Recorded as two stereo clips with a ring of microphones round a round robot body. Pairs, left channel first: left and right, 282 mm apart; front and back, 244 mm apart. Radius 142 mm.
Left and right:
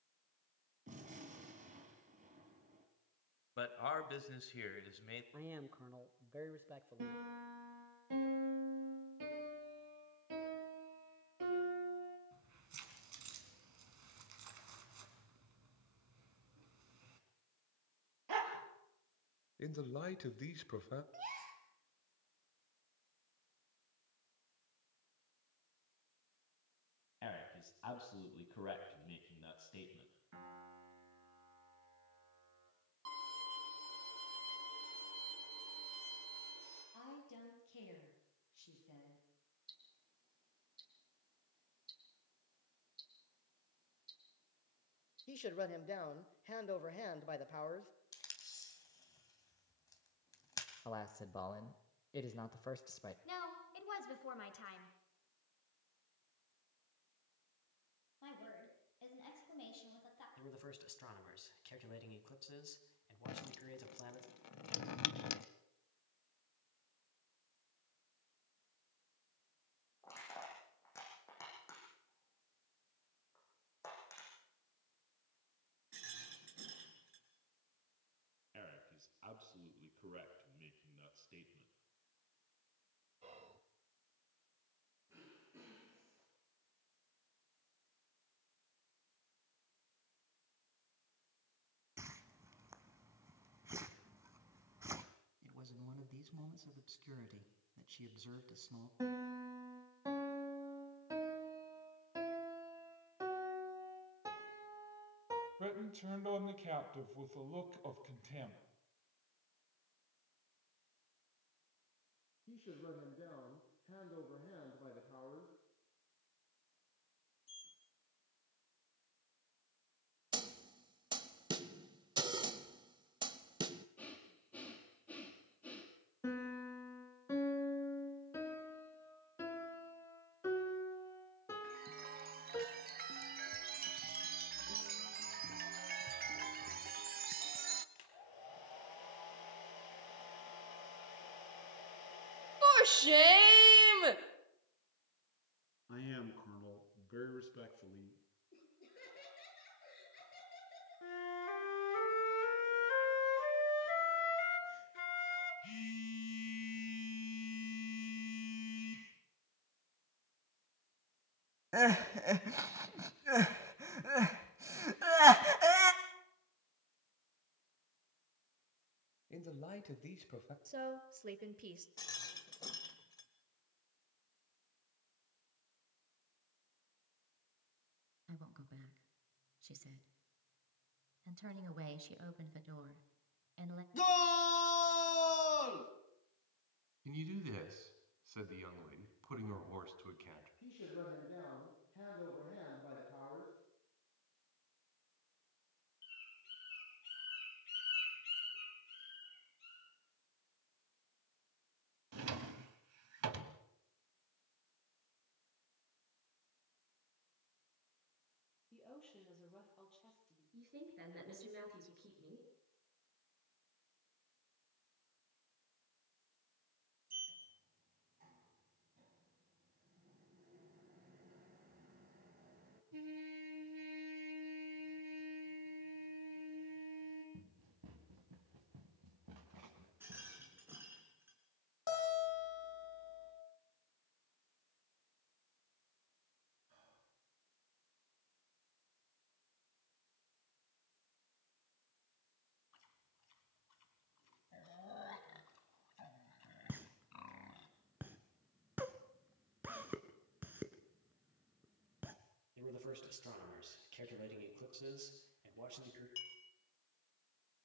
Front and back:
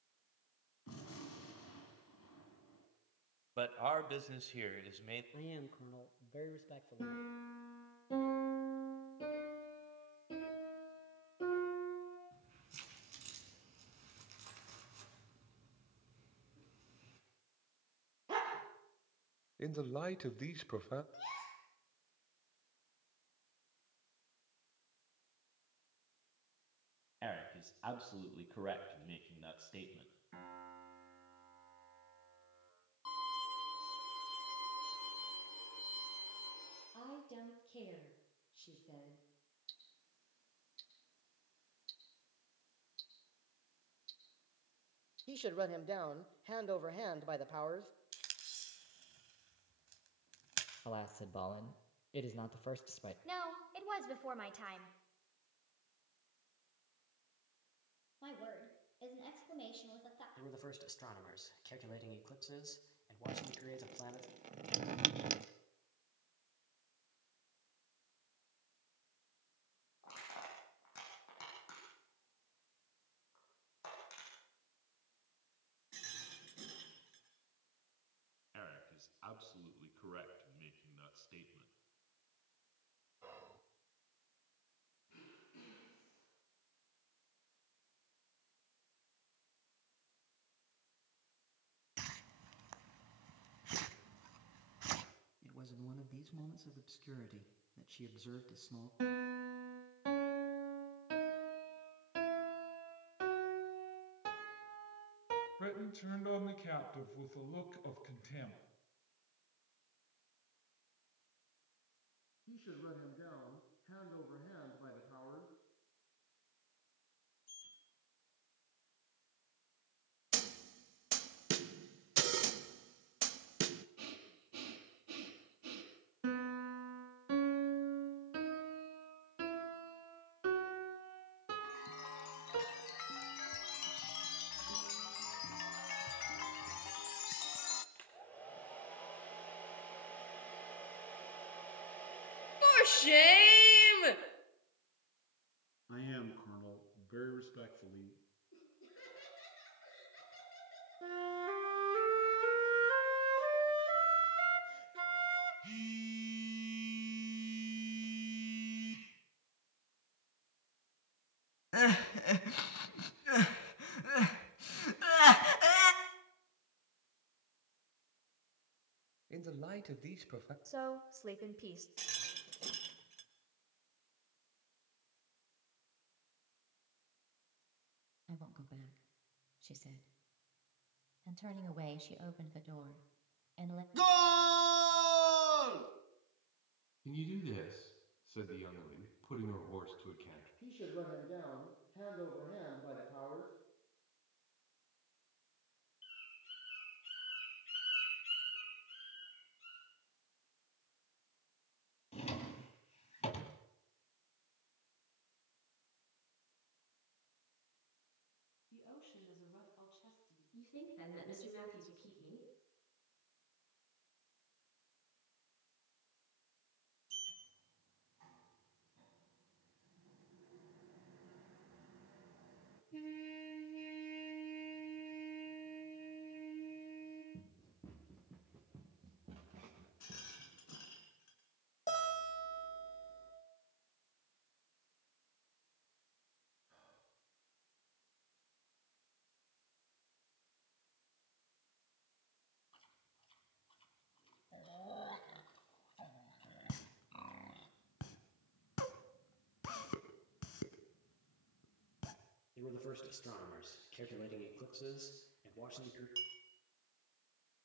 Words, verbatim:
But our business here is made. I am, Colonel. Very respectfully. In the light of these profound Eric is absolutely correct in making that statement. I don't care, she said. He should run him down, hand over hand, by the powers. Alas, said Balin, it is not the first spider. No, it was before my time. My word is an exclamation with a thought. They were the first astronomers, calculating eclipses and watching the periods of planets. Eric is absolutely correct in making that statement. It was in one of these moments of obscurity that she observed a small... Breton turned on the captive with a look of contempt. He should run him down, hand over hand, by the powers. For shame! I am, Colonel, very respectfully. In the light of these profound... So, sleep in peace. I won't go back, she said. And turning away, she opened the door and let... Gone! Can you do this? Said the youngling, putting her horse to a canter. He should run him down, hand over hand, by the powers. The ocean is a rough Alcesti. You think, then, that Mister Matthews will keep me? They were the first astronomers, calculating eclipses and watching the period...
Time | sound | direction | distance
0.9 | a gunshot | 30° right | 3 m
3.6 | a man speaking | 125° left | 1.8 m
5.3 | a man speaking | 15° right | 0.9 m
7.0 | a piano | 75° right | 6.5 m
12.3 | keys jangling | 115° right | 2.5 m
18.3 | a dog barking | 105° right | 3 m
19.6 | a man speaking | 85° left | 1.1 m
21.1 | a gasp | 35° right | 2 m
27.2 | a man speaking | 95° left | 2.5 m
30.3 | a piano | 120° right | 4 m
33.0 | a violin | 45° right | 7.5 m
36.9 | a woman speaking | 70° left | 8.5 m
39.7 | ticking | 165° right | 2 m
45.3 | a man speaking | 130° left | 1.0 m
48.1 | tape being pulled | 165° left | 2 m
50.9 | a man speaking | 30° left | 0.9 m
53.2 | a woman speaking | 95° left | 1.7 m
58.2 | a woman speaking | 70° left | 9 m
60.4 | a man speaking | 75° left | 2.5 m
63.2 | dripping | 120° left | 0.8 m
70.0 | crushing | 10° left | 9.5 m
75.9 | a rattle | 135° right | 6 m
78.5 | a man speaking | 155° right | 3 m
83.2 | whispering | 115° right | 0.9 m
85.1 | throat clearing | 10° right | 7 m
92.0 | a whoosh | 170° right | 0.7 m
95.4 | a man speaking | 90° right | 2.5 m
99.0 | a piano | 170° right | 1.5 m
105.6 | a man speaking | 30° right | 2 m
112.5 | a man speaking | 20° left | 3 m
117.5 | a sliding door | 20° left | 1.8 m
120.3 | a snare drum | 160° right | 0.7 m
124.0 | breathing | 175° left | 3.5 m
126.2 | a piano | 170° left | 2 m
131.6 | a chime | 30° right | 0.6 m
137.9 | a hair dryer | 85° left | 3.5 m
142.6 | a shout | 25° right | 1.0 m
145.9 | a man speaking | 40° left | 3 m
148.5 | laughter | 30° left | 6.5 m
151.0 | a flute | 110° left | 2.5 m
155.6 | a phone buzzing | 105° left | 5.5 m
161.7 | crying | 10° right | 0.8 m
169.3 | a man speaking | 150° left | 1.8 m
170.7 | a woman speaking | 110° right | 1.4 m
172.0 | a rattle | 155° left | 1.3 m
178.3 | a woman speaking | 120° right | 1.5 m
183.9 | a shout | 150° left | 2.5 m
187.1 | a man speaking | 70° right | 3 m
190.6 | a man speaking | 65° left | 8.5 m
196.0 | a bird | 35° left | 7.5 m
202.1 | a drawer | 65° right | 1.3 m
208.7 | a woman speaking | straight ahead | 8 m
210.5 | a woman speaking | 35° right | 6.5 m
217.1 | a sliding door | 145° right | 2.5 m
222.9 | a trumpet | 65° right | 7.5 m
227.3 | running footsteps | 75° right | 3.5 m
230.0 | a rattle | 10° right | 3.5 m
231.9 | a guitar | 60° left | 8.5 m
236.7 | whispering | 95° right | 5 m
242.7 | chewing | 65° left | 2 m
246.7 | a pop | 5° right | 1.0 m
252.6 | a man speaking | 65° right | 6.5 m
256.2 | a clink | 105° left | 4.5 m